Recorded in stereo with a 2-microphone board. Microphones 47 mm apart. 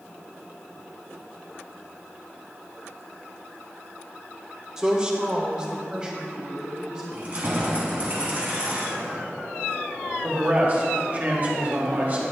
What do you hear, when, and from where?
4.8 s a woman speaking: 15° right (ahead or behind), 0.9 m
7.1 s keys jangling: 35° right (ahead or behind), 1.9 m
10.2 s a man speaking: 40° right (ahead or behind), 1.8 m